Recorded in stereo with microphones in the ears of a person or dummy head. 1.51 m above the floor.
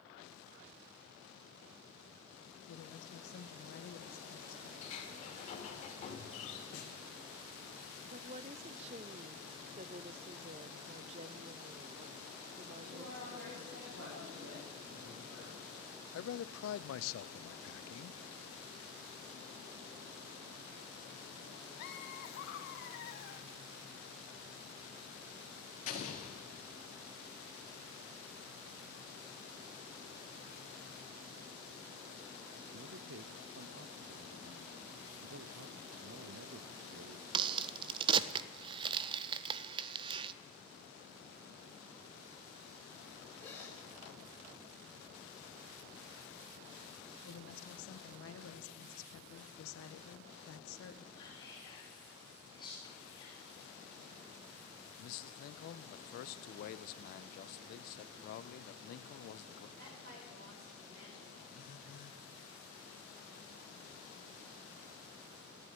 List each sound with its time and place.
2.7 s a woman speaking: 75° left (ahead or behind), 1.0 m
4.8 s a sliding door: 40° left (ahead or behind), 2.5 m
6.7 s a snare drum: 55° left (ahead or behind), 2.5 m
8.1 s a woman speaking: 35° right (ahead or behind), 0.5 m
12.8 s a man speaking: 80° right, 4 m
16.1 s a man speaking: 75° left (ahead or behind), 0.6 m
21.8 s laughter: 60° left (ahead or behind), 2 m
25.9 s an explosion: 40° left (ahead or behind), 2.0 m
32.7 s a man speaking: 75° right (ahead or behind), 0.6 m
37.3 s a crack: 25° right (ahead or behind), 0.6 m
43.4 s a gasp: 10° left (ahead or behind), 3.5 m
47.2 s a woman speaking: 85° left, 1.5 m
51.1 s whispering: 20° left (ahead or behind), 3 m
55.0 s a man speaking: 50° left (ahead or behind), 0.7 m
59.8 s a woman speaking: 55° right (ahead or behind), 5.5 m
61.5 s a phone buzzing: 45° left (ahead or behind), 1.4 m